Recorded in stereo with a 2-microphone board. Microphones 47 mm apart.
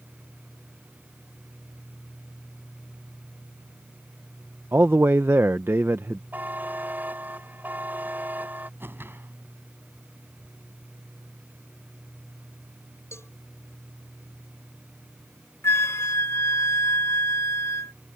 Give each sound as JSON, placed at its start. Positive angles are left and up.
{"t": 4.7, "sound": "a man speaking", "side_deg": -55}
{"t": 6.3, "sound": "a buzzer", "side_deg": -40}
{"t": 8.8, "sound": "a whoosh", "side_deg": -50}
{"t": 13.1, "sound": "a cowbell", "side_deg": 80}
{"t": 15.6, "sound": "a flute", "side_deg": 65}